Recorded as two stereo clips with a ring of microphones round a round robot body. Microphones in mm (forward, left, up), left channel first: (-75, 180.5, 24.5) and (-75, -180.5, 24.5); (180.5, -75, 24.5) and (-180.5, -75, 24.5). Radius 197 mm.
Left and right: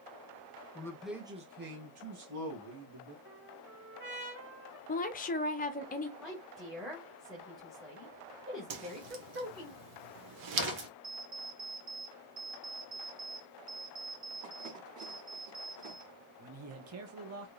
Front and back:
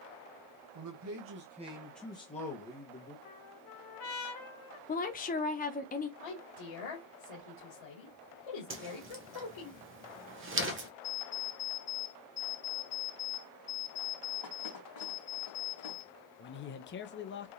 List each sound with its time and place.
0.8 s a man speaking: 170° left, 1.0 m; by 3.1 s 55° right, 1.6 m
3.2 s a trumpet: 30° right, 1.4 m
4.9 s a woman speaking: 45° left, 0.5 m
6.2 s a woman speaking: straight ahead, 2 m
8.7 s a whoosh: 125° right, 1.2 m
11.0 s an alarm clock: 35° right, 3 m
16.4 s a man speaking: 55° right, 0.6 m